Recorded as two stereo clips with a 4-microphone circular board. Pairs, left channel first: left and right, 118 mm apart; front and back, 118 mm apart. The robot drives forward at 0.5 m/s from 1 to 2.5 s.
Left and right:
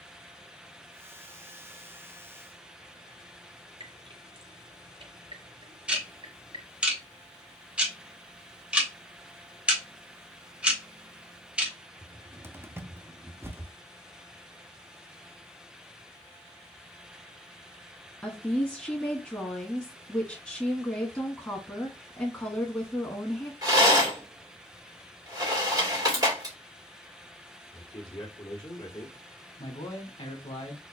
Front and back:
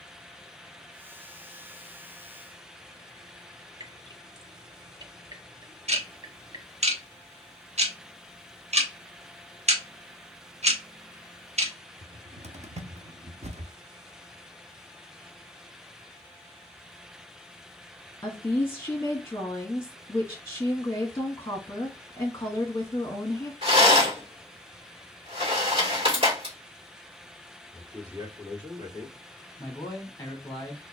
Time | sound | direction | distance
3.8 | dripping | 130° right | 1.3 m
5.9 | ticking | 170° right | 1.0 m
12.0 | a cupboard door | 160° right | 0.6 m
18.2 | a woman speaking | 30° left | 1.1 m
23.6 | a rattle | 145° right | 2 m
27.7 | a man speaking | 135° left | 1.9 m
29.6 | a man speaking | 75° left | 1.5 m